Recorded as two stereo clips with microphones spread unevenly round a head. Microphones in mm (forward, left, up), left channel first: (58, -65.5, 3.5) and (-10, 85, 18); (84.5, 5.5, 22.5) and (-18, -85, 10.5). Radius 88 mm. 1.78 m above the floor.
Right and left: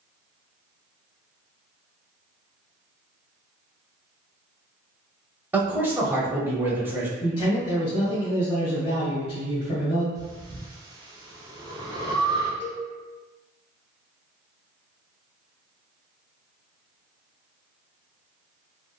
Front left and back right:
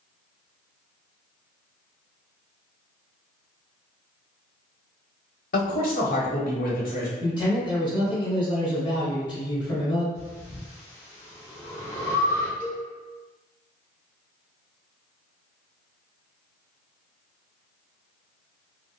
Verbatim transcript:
Of course the heart will be where the treasure Lieutenant, there was nothing in those letters of value to you from a mili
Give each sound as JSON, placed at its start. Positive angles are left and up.
{"t": 5.5, "sound": "a man speaking", "azimuth_deg": 35, "distance_m": 1.0}
{"t": 7.2, "sound": "a man speaking", "azimuth_deg": -10, "distance_m": 1.4}
{"t": 10.2, "sound": "breathing", "azimuth_deg": 80, "distance_m": 0.6}
{"t": 12.6, "sound": "a cowbell", "azimuth_deg": -65, "distance_m": 1.6}